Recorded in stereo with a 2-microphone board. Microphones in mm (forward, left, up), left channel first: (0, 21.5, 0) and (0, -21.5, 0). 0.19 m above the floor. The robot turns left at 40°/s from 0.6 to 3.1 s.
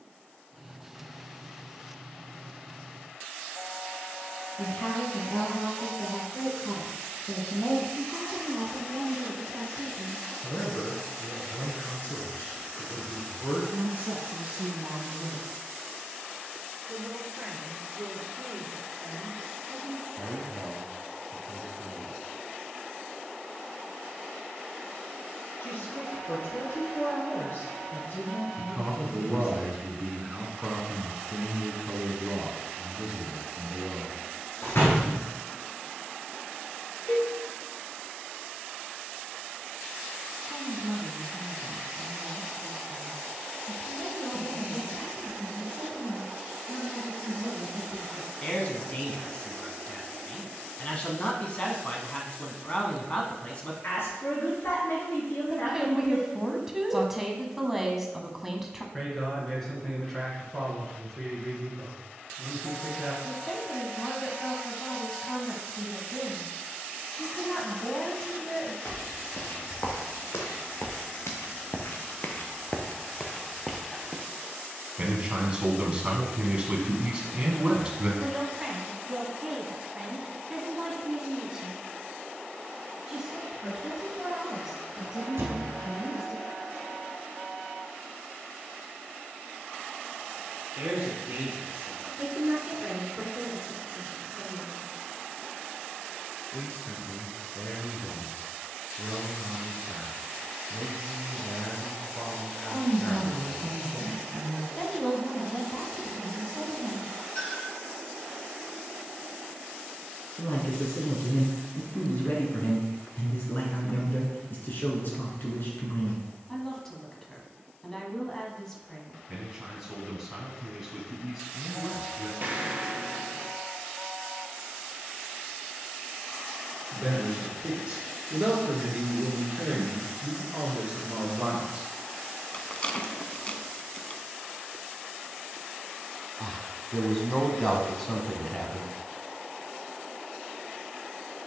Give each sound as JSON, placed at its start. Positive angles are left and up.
{"t": 4.6, "sound": "a woman speaking", "side_deg": 45, "distance_m": 3.5}
{"t": 7.9, "sound": "a woman speaking", "side_deg": -45, "distance_m": 2.0}
{"t": 10.4, "sound": "a man speaking", "side_deg": 55, "distance_m": 2.0}
{"t": 13.7, "sound": "a woman speaking", "side_deg": -45, "distance_m": 1.3}
{"t": 16.9, "sound": "a woman speaking", "side_deg": -30, "distance_m": 3.0}
{"t": 20.2, "sound": "a man speaking", "side_deg": 10, "distance_m": 1.2}
{"t": 25.6, "sound": "a woman speaking", "side_deg": 60, "distance_m": 2.5}
{"t": 28.6, "sound": "a man speaking", "side_deg": -15, "distance_m": 1.6}
{"t": 34.6, "sound": "a door slam", "side_deg": 65, "distance_m": 2.0}
{"t": 37.1, "sound": "a cowbell", "side_deg": 50, "distance_m": 3.0}
{"t": 40.5, "sound": "a woman speaking", "side_deg": 20, "distance_m": 1.0}
{"t": 44.0, "sound": "a woman speaking", "side_deg": 60, "distance_m": 3.0}
{"t": 48.4, "sound": "a man speaking", "side_deg": 30, "distance_m": 1.2}
{"t": 53.8, "sound": "a woman speaking", "side_deg": 60, "distance_m": 3.5}
{"t": 55.5, "sound": "a woman speaking", "side_deg": -10, "distance_m": 1.0}
{"t": 56.9, "sound": "a woman speaking", "side_deg": -5, "distance_m": 1.1}
{"t": 58.9, "sound": "a man speaking", "side_deg": 10, "distance_m": 2.5}
{"t": 63.2, "sound": "a woman speaking", "side_deg": 15, "distance_m": 1.0}
{"t": 68.8, "sound": "footsteps", "side_deg": 80, "distance_m": 3.0}
{"t": 75.0, "sound": "a man speaking", "side_deg": -20, "distance_m": 1.3}
{"t": 78.2, "sound": "a woman speaking", "side_deg": -15, "distance_m": 1.4}
{"t": 83.1, "sound": "a woman speaking", "side_deg": -10, "distance_m": 3.5}
{"t": 85.4, "sound": "a thud", "side_deg": -65, "distance_m": 1.9}
{"t": 90.8, "sound": "a man speaking", "side_deg": -50, "distance_m": 1.9}
{"t": 92.2, "sound": "a woman speaking", "side_deg": -30, "distance_m": 2.0}
{"t": 96.5, "sound": "a man speaking", "side_deg": 45, "distance_m": 1.9}
{"t": 102.7, "sound": "a woman speaking", "side_deg": -5, "distance_m": 1.8}
{"t": 104.8, "sound": "a woman speaking", "side_deg": 25, "distance_m": 1.4}
{"t": 107.3, "sound": "a clink", "side_deg": 40, "distance_m": 3.0}
{"t": 110.4, "sound": "a man speaking", "side_deg": 50, "distance_m": 1.9}
{"t": 116.5, "sound": "a woman speaking", "side_deg": 10, "distance_m": 1.3}
{"t": 119.3, "sound": "a man speaking", "side_deg": -10, "distance_m": 1.4}
{"t": 122.4, "sound": "an explosion", "side_deg": -45, "distance_m": 1.2}
{"t": 126.9, "sound": "a man speaking", "side_deg": -35, "distance_m": 3.0}
{"t": 132.5, "sound": "a rattle", "side_deg": 30, "distance_m": 0.5}
{"t": 136.4, "sound": "a man speaking", "side_deg": 15, "distance_m": 1.1}